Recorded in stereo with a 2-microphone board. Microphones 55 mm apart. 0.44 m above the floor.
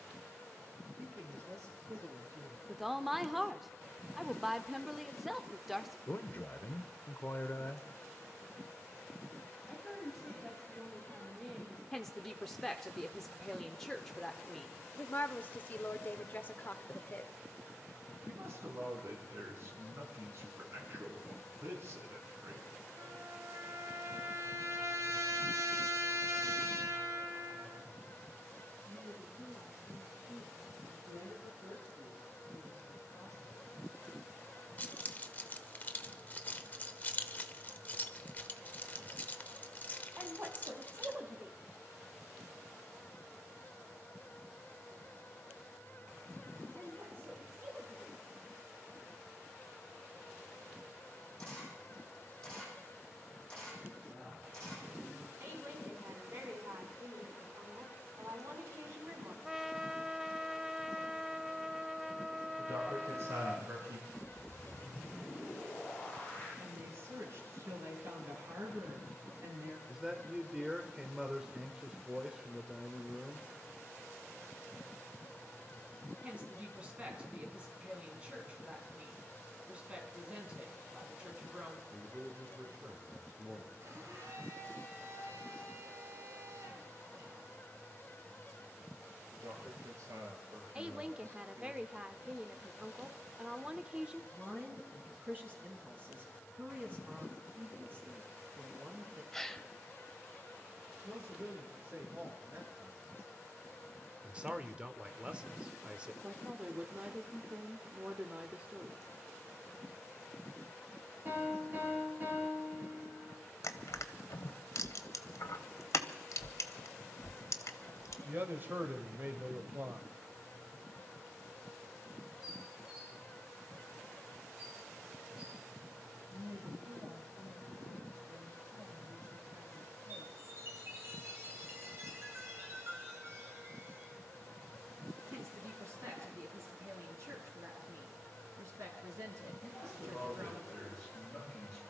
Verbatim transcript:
With all my heart. I will buy Pemberley itself if Darcy... You're driving, inquired I. I heard him say that's the only common name. Hence the deep respect of the Episcopalian Church for that queen. It was marvelous to see Lord David dress a cock for the pit. We must allow that there's nothing supernatural about this at any rate. And what sort of tale would it be? And what sort of tale would it be? Abe Lincoln had a very high opinion of Anna, but on one occasion remarked. The doctor kept silent for a few. And they searched till they found a harbor, and there... Is that you, dear? Came Mother's anxious voice from the dining room. Hence the deep respect of the Episcopalian Church for that queen. Respect resented by the Church of Rome. And the villagers returned next morning. Abe Lincoln had a very high opinion of his uncle, and on one occasion... Blind and capricious impulses hurry us on heedlessly from one thing. No civilian can say Paul in that context. I'm sorry you don't like lessons, I said. My father would neither confirm nor deny the story. The others heard him and made no reply. Hence the deep respect of the Episcopalian Church for that queen. Respect resented. Church of Rome. There's nothing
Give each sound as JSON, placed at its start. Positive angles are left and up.
{"t": 1.0, "sound": "a man speaking", "side_deg": -80, "distance_m": 6.0}
{"t": 2.7, "sound": "a woman speaking", "side_deg": -5, "distance_m": 0.7}
{"t": 6.1, "sound": "a man speaking", "side_deg": 35, "distance_m": 1.2}
{"t": 9.7, "sound": "a woman speaking", "side_deg": 0, "distance_m": 3.0}
{"t": 11.9, "sound": "a woman speaking", "side_deg": 5, "distance_m": 0.8}
{"t": 14.9, "sound": "a woman speaking", "side_deg": 35, "distance_m": 0.9}
{"t": 18.2, "sound": "a man speaking", "side_deg": -50, "distance_m": 5.5}
{"t": 23.0, "sound": "a trumpet", "side_deg": -65, "distance_m": 2.0}
{"t": 28.9, "sound": "a woman speaking", "side_deg": -10, "distance_m": 4.0}
{"t": 30.9, "sound": "a woman speaking", "side_deg": -55, "distance_m": 7.5}
{"t": 34.8, "sound": "keys jangling", "side_deg": 30, "distance_m": 0.7}
{"t": 40.2, "sound": "a woman speaking", "side_deg": -45, "distance_m": 2.5}
{"t": 46.8, "sound": "a woman speaking", "side_deg": -65, "distance_m": 3.5}
{"t": 51.4, "sound": "a camera shutter", "side_deg": 20, "distance_m": 6.0}
{"t": 54.1, "sound": "a man speaking", "side_deg": -15, "distance_m": 8.5}
{"t": 55.4, "sound": "a woman speaking", "side_deg": -55, "distance_m": 4.0}
{"t": 59.4, "sound": "a trumpet", "side_deg": -10, "distance_m": 0.5}
{"t": 62.6, "sound": "a man speaking", "side_deg": -55, "distance_m": 5.5}
{"t": 64.1, "sound": "a whoosh", "side_deg": 25, "distance_m": 9.0}
{"t": 66.6, "sound": "a woman speaking", "side_deg": -60, "distance_m": 7.0}
{"t": 69.9, "sound": "a man speaking", "side_deg": -10, "distance_m": 1.4}
{"t": 76.2, "sound": "a woman speaking", "side_deg": -25, "distance_m": 3.5}
{"t": 81.9, "sound": "a man speaking", "side_deg": -55, "distance_m": 5.0}
{"t": 83.8, "sound": "a blender", "side_deg": -65, "distance_m": 8.5}
{"t": 89.3, "sound": "a man speaking", "side_deg": -80, "distance_m": 6.0}
{"t": 90.8, "sound": "a woman speaking", "side_deg": -20, "distance_m": 0.9}
{"t": 94.3, "sound": "a man speaking", "side_deg": -40, "distance_m": 3.5}
{"t": 99.3, "sound": "a gasp", "side_deg": 5, "distance_m": 0.7}
{"t": 101.0, "sound": "a man speaking", "side_deg": -40, "distance_m": 5.5}
{"t": 104.2, "sound": "a man speaking", "side_deg": -20, "distance_m": 0.9}
{"t": 106.2, "sound": "a woman speaking", "side_deg": -30, "distance_m": 1.1}
{"t": 111.2, "sound": "a piano", "side_deg": -40, "distance_m": 10.0}
{"t": 113.6, "sound": "crushing", "side_deg": 70, "distance_m": 0.8}
{"t": 118.2, "sound": "a man speaking", "side_deg": -40, "distance_m": 1.6}
{"t": 122.4, "sound": "dishes clattering", "side_deg": 0, "distance_m": 9.0}
{"t": 126.3, "sound": "a woman speaking", "side_deg": -65, "distance_m": 7.0}
{"t": 130.1, "sound": "a chime", "side_deg": -55, "distance_m": 2.5}
{"t": 135.3, "sound": "a woman speaking", "side_deg": -70, "distance_m": 4.0}
{"t": 139.6, "sound": "a man speaking", "side_deg": 15, "distance_m": 9.0}